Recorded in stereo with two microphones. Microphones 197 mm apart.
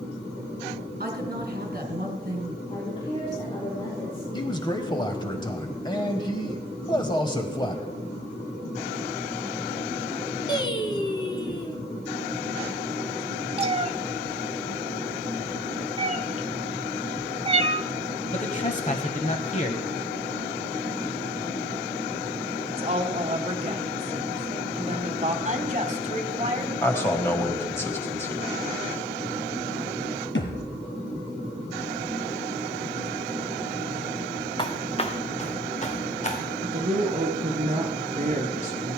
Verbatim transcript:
I could not have that one thing. Are the peers and other methods? He was grateful after a time, and he was also flattered. But the trespasser did not hear. It's all I'll ever get. And then we thought unjust to require. I saw no inconsistency. The little oak could not bear this.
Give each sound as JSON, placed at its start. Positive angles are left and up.
{"t": 1.0, "sound": "a woman speaking", "side_deg": -55, "distance_m": 2.5}
{"t": 2.7, "sound": "a woman speaking", "side_deg": 30, "distance_m": 4.5}
{"t": 4.3, "sound": "a man speaking", "side_deg": 25, "distance_m": 1.2}
{"t": 10.5, "sound": "singing", "side_deg": 25, "distance_m": 1.1}
{"t": 13.6, "sound": "a cat meowing", "side_deg": -30, "distance_m": 0.5}
{"t": 18.3, "sound": "a man speaking", "side_deg": 40, "distance_m": 1.1}
{"t": 22.8, "sound": "a woman speaking", "side_deg": -35, "distance_m": 1.7}
{"t": 25.4, "sound": "a woman speaking", "side_deg": -40, "distance_m": 1.6}
{"t": 26.8, "sound": "a man speaking", "side_deg": 15, "distance_m": 1.6}
{"t": 30.4, "sound": "a thud", "side_deg": 75, "distance_m": 2.5}
{"t": 34.6, "sound": "footsteps", "side_deg": 25, "distance_m": 1.0}
{"t": 36.6, "sound": "a woman speaking", "side_deg": -45, "distance_m": 4.5}